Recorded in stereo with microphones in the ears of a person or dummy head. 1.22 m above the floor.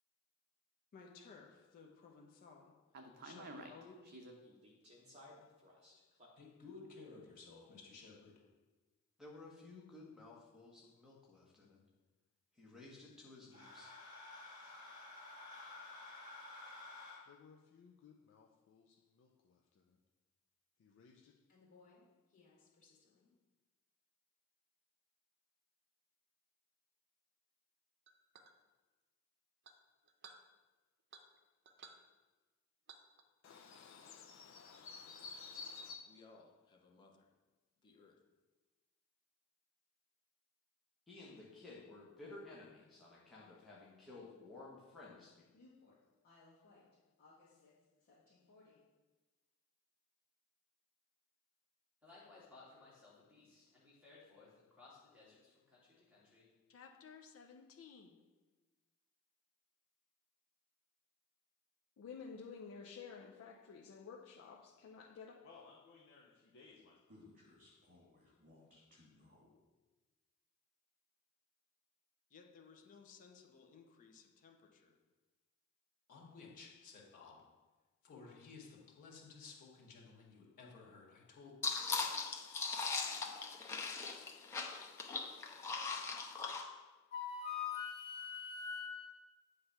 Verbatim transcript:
My turf, the Provençal. At the time I write, she's a... He leaped inside the thrust. Take good care of yourself, Mister Shepherd. There were a few good mouthfuls of milk left in it. He raised it to his lips. There were a few good mouthfuls of milk left in it. He raised it... And the boy? He asked persistently. We all have a mother, the earth. He and the kid were bitter enemies on account of having killed warm friends. Newport, Isle of Wight, August sixth, seventeen forty. I likewise bought for myself a beast, and we fared forth and crossed the deserts from country to country. Chapter seventeen. Women doing their share in factories and workshops cannot get up. Well, I'm going there in a few days, my... Villagers always want to know. Yet there was no sensible increase of temperature. On which, said Bob, for he is the pleasantest spoken gentleman you ever heard, I told...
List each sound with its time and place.
0.9 s a woman speaking: 50° left (ahead or behind), 0.8 m
2.9 s a man speaking: 50° right (ahead or behind), 0.7 m
4.4 s a man speaking: 30° right (ahead or behind), 1.3 m
6.4 s a man speaking: 50° left (ahead or behind), 2 m
9.2 s a man speaking: centre (ahead or behind), 1.4 m
13.5 s breathing: 10° right (ahead or behind), 3 m
17.2 s a man speaking: 65° left (ahead or behind), 0.7 m
21.5 s a woman speaking: 50° left (ahead or behind), 1.9 m
28.1 s a clink: 65° right (ahead or behind), 0.6 m
33.4 s a bird: 65° left (ahead or behind), 0.7 m
36.0 s a man speaking: 20° left (ahead or behind), 1.2 m
41.1 s a man speaking: 5° left (ahead or behind), 1.1 m
45.5 s a woman speaking: 50° left (ahead or behind), 1.8 m
52.0 s a man speaking: 5° right (ahead or behind), 3 m
56.7 s a woman speaking: 65° left (ahead or behind), 0.8 m
62.0 s a woman speaking: 70° left (ahead or behind), 0.8 m
65.4 s a man speaking: 65° left (ahead or behind), 1.0 m
67.1 s a man speaking: 35° right (ahead or behind), 2 m
72.3 s a man speaking: 40° left (ahead or behind), 1.1 m
76.1 s a man speaking: 45° left (ahead or behind), 1.8 m
81.6 s chewing: 15° left (ahead or behind), 0.8 m
87.1 s a flute: 40° left (ahead or behind), 0.8 m